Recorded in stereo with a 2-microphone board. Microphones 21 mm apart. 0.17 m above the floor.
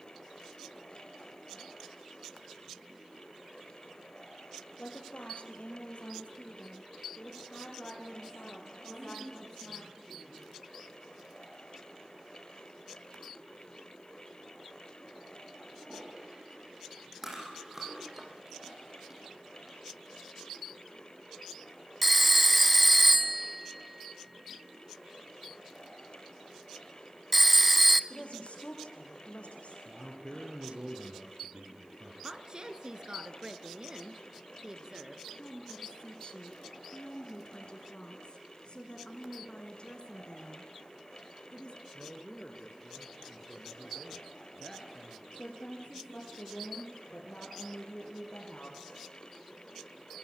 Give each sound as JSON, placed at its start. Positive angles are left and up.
{"t": 4.8, "sound": "a woman speaking", "side_deg": 70, "distance_m": 4.0}
{"t": 8.8, "sound": "a woman speaking", "side_deg": 0, "distance_m": 9.5}
{"t": 15.7, "sound": "a toilet flushing", "side_deg": -30, "distance_m": 6.0}
{"t": 17.2, "sound": "chewing", "side_deg": -20, "distance_m": 8.5}
{"t": 22.0, "sound": "a phone ringing", "side_deg": -5, "distance_m": 0.8}
{"t": 28.1, "sound": "a woman speaking", "side_deg": 60, "distance_m": 7.0}
{"t": 29.9, "sound": "a man speaking", "side_deg": -65, "distance_m": 4.5}
{"t": 32.2, "sound": "a woman speaking", "side_deg": -40, "distance_m": 2.5}
{"t": 35.4, "sound": "a woman speaking", "side_deg": 45, "distance_m": 2.5}
{"t": 41.9, "sound": "a man speaking", "side_deg": 15, "distance_m": 3.5}
{"t": 45.3, "sound": "a woman speaking", "side_deg": 75, "distance_m": 5.5}